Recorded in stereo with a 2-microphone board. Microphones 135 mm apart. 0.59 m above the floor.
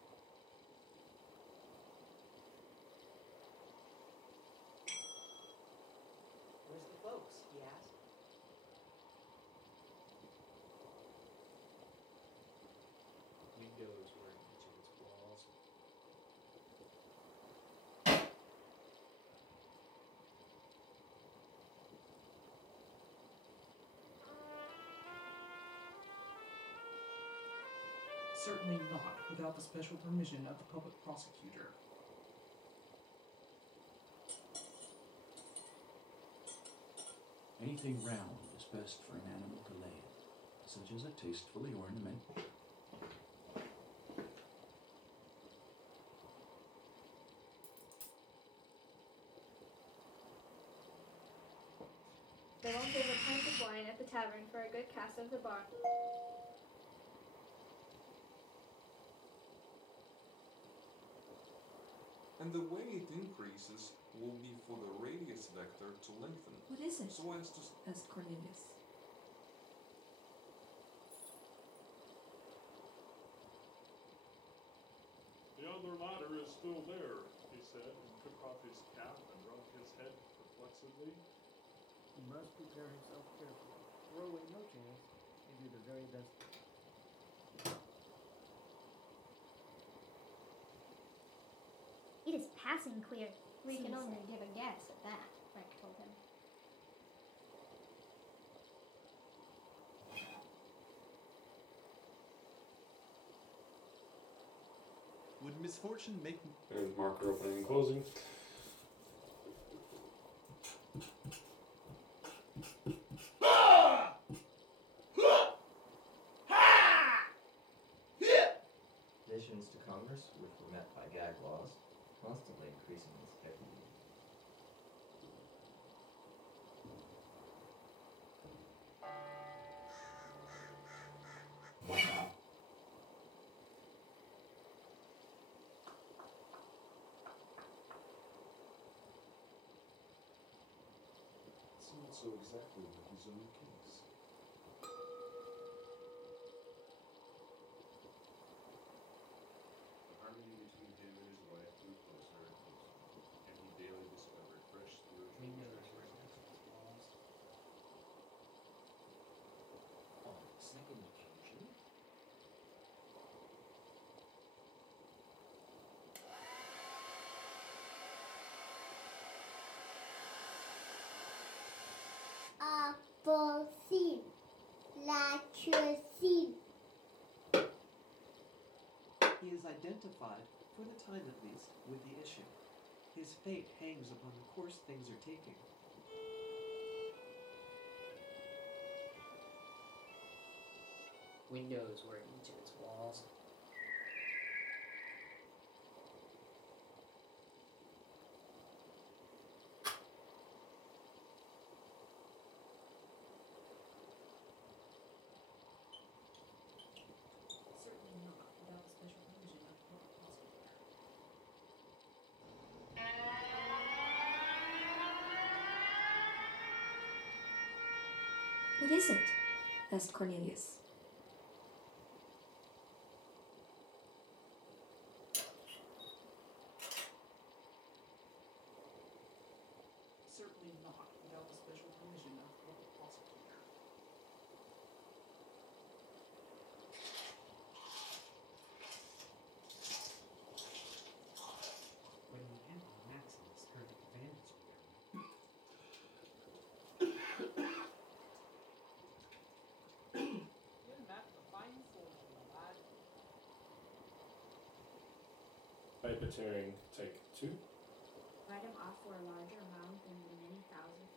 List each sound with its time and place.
4.9 s a bell: 60° right (ahead or behind), 0.6 m
6.7 s a man speaking: 50° right (ahead or behind), 1.9 m
13.5 s a man speaking: 60° right (ahead or behind), 2 m
18.1 s hammering: 65° right (ahead or behind), 3 m
24.2 s a trumpet: 50° right (ahead or behind), 1.9 m
28.3 s a woman speaking: 55° right (ahead or behind), 2.5 m
34.3 s cutlery clinking: 45° right (ahead or behind), 1.4 m
37.6 s a man speaking: 35° left (ahead or behind), 0.9 m
42.3 s footsteps: 65° right (ahead or behind), 2 m; by 44.5 s 45° right (ahead or behind), 1.6 m
47.6 s a dropped coin: 40° right (ahead or behind), 1.1 m
50.4 s writing: 75° right (ahead or behind), 1.7 m
52.6 s a woman speaking: 10° left (ahead or behind), 1.6 m
55.7 s a ringtone: 35° right (ahead or behind), 1.5 m
62.4 s a man speaking: 40° right (ahead or behind), 1.2 m
66.7 s a woman speaking: 35° right (ahead or behind), 0.7 m
71.0 s keys jangling: 40° right (ahead or behind), 1.5 m
75.6 s a man speaking: 25° left (ahead or behind), 1.0 m
82.2 s a man speaking: 10° left (ahead or behind), 0.7 m
86.4 s a microwave: 60° right (ahead or behind), 1.1 m
92.3 s a woman speaking: 5° right (ahead or behind), 0.6 m
93.6 s a woman speaking: 35° left (ahead or behind), 0.9 m
100.0 s a guitar: 35° right (ahead or behind), 1.1 m
105.4 s a man speaking: 5° right (ahead or behind), 0.6 m
106.7 s writing: 35° left (ahead or behind), 1.2 m
113.4 s a scream: 40° right (ahead or behind), 1.3 m
119.3 s a man speaking: 65° right (ahead or behind), 3 m
123.6 s footsteps: 55° right (ahead or behind), 1.7 m; by 128.9 s 80° right, 4.5 m
129.0 s a bell: 5° left (ahead or behind), 0.9 m
131.8 s a guitar: 60° right (ahead or behind), 2 m
135.9 s knocking: 50° right (ahead or behind), 1.9 m
141.7 s a man speaking: 75° right (ahead or behind), 2.5 m
144.8 s a clink: centre (ahead or behind), 0.6 m
150.1 s a man speaking: 50° right (ahead or behind), 1.5 m
155.4 s a man speaking: 30° right (ahead or behind), 1.3 m
160.2 s a man speaking: 35° right (ahead or behind), 1.8 m
166.2 s a hair dryer: 10° right (ahead or behind), 0.6 m
172.6 s singing: 20° right (ahead or behind), 0.8 m
175.7 s a clap: 60° right (ahead or behind), 2 m
179.4 s a man speaking: 40° left (ahead or behind), 0.9 m
186.1 s a violin: 65° left (ahead or behind), 0.6 m
191.5 s a man speaking: 35° right (ahead or behind), 1.4 m
193.7 s a bird: 15° left (ahead or behind), 1.0 m
199.8 s a rattle: 30° right (ahead or behind), 0.8 m
205.9 s a squeak: 50° right (ahead or behind), 1.6 m
207.7 s a woman speaking: 55° right (ahead or behind), 2 m
212.4 s an alarm: 75° right (ahead or behind), 3.5 m
218.8 s a woman speaking: 35° left (ahead or behind), 1.0 m
225.3 s a camera shutter: 80° right, 1.9 m
230.3 s a woman speaking: 50° right (ahead or behind), 1.5 m
236.9 s chewing: 70° right (ahead or behind), 2.5 m
242.3 s a man speaking: 75° right (ahead or behind), 3 m
245.1 s a cough: 50° right (ahead or behind), 2.5 m
250.8 s a woman speaking: 15° left (ahead or behind), 1.4 m
256.0 s tearing paper: 55° right (ahead or behind), 1.6 m
258.5 s a woman speaking: 15° left (ahead or behind), 1.4 m